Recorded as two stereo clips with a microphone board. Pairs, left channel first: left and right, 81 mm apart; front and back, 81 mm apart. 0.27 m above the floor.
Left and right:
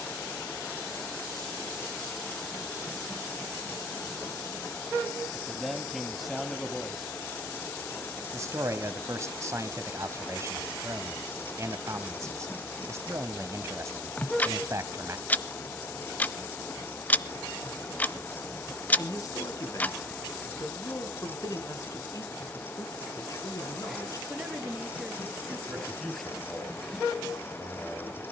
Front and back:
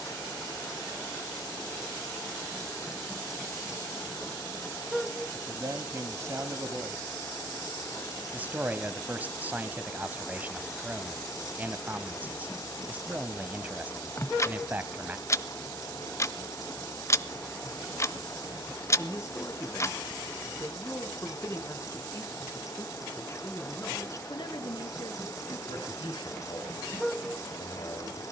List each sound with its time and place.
5.3 s a man speaking: 175° right, 1.4 m
8.3 s a man speaking: 120° right, 1.3 m
14.2 s ticking: 30° left, 0.7 m
19.0 s a man speaking: 50° left, 3.5 m
24.3 s a woman speaking: 15° right, 4 m
25.7 s a man speaking: 5° left, 5 m